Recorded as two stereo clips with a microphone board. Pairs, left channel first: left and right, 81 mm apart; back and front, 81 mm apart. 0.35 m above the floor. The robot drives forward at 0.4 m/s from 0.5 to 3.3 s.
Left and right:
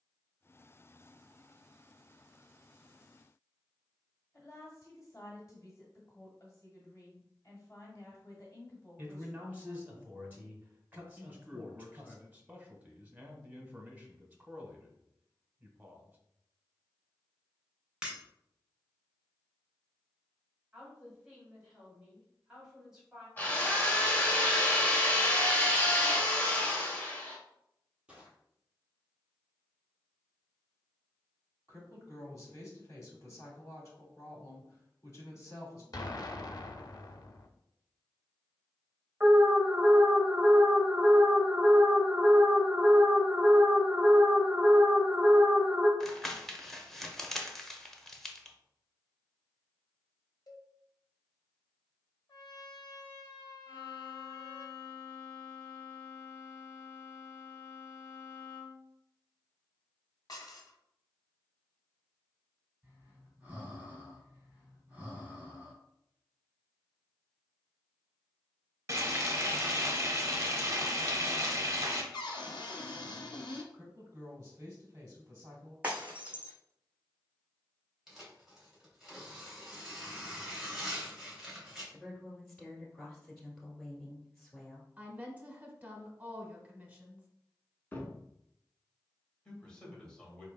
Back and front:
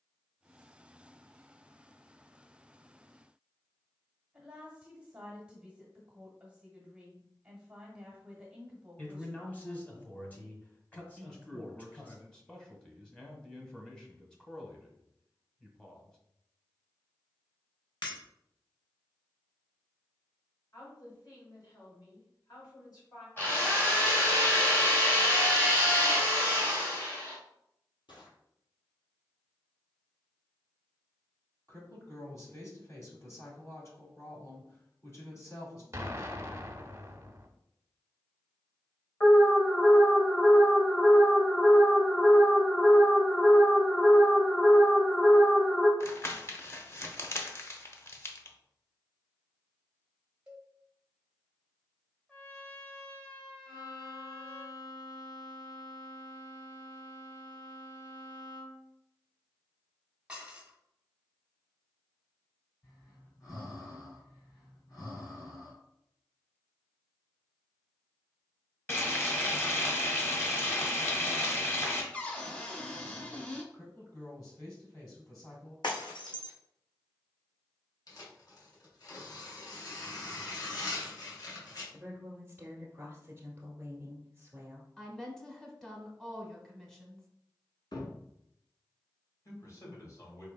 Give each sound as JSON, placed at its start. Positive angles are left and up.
{"t": 4.3, "sound": "a woman speaking", "azimuth_deg": 70, "distance_m": 1.4}
{"t": 9.0, "sound": "a man speaking", "azimuth_deg": -135, "distance_m": 1.3}
{"t": 11.2, "sound": "a man speaking", "azimuth_deg": -115, "distance_m": 0.9}
{"t": 18.0, "sound": "breaking glass", "azimuth_deg": -170, "distance_m": 1.7}
{"t": 20.7, "sound": "a woman speaking", "azimuth_deg": -170, "distance_m": 2.5}
{"t": 23.4, "sound": "a drill", "azimuth_deg": 140, "distance_m": 1.5}
{"t": 28.1, "sound": "crushing", "azimuth_deg": -165, "distance_m": 2.0}
{"t": 31.7, "sound": "a woman speaking", "azimuth_deg": 135, "distance_m": 2.0}
{"t": 35.9, "sound": "an explosion", "azimuth_deg": 55, "distance_m": 0.5}
{"t": 39.2, "sound": "an alarm", "azimuth_deg": -155, "distance_m": 1.6}
{"t": 46.0, "sound": "crumpling", "azimuth_deg": 170, "distance_m": 0.7}
{"t": 50.5, "sound": "a cowbell", "azimuth_deg": 75, "distance_m": 1.1}
{"t": 52.3, "sound": "a trumpet", "azimuth_deg": 105, "distance_m": 0.7}
{"t": 53.7, "sound": "a violin", "azimuth_deg": 150, "distance_m": 1.9}
{"t": 60.3, "sound": "dishes clattering", "azimuth_deg": 75, "distance_m": 1.3}
{"t": 62.8, "sound": "breathing", "azimuth_deg": -155, "distance_m": 2.5}
{"t": 68.9, "sound": "frying", "azimuth_deg": -130, "distance_m": 1.0}
{"t": 72.1, "sound": "a cupboard door", "azimuth_deg": 105, "distance_m": 1.0}
{"t": 73.7, "sound": "a woman speaking", "azimuth_deg": -145, "distance_m": 2.5}
{"t": 75.8, "sound": "breaking glass", "azimuth_deg": -165, "distance_m": 1.2}
{"t": 78.1, "sound": "tearing paper", "azimuth_deg": -170, "distance_m": 1.7}
{"t": 81.9, "sound": "a woman speaking", "azimuth_deg": 15, "distance_m": 1.4}
{"t": 85.0, "sound": "a woman speaking", "azimuth_deg": -110, "distance_m": 1.0}
{"t": 87.9, "sound": "a cupboard door", "azimuth_deg": 155, "distance_m": 1.1}
{"t": 89.5, "sound": "a man speaking", "azimuth_deg": 165, "distance_m": 1.5}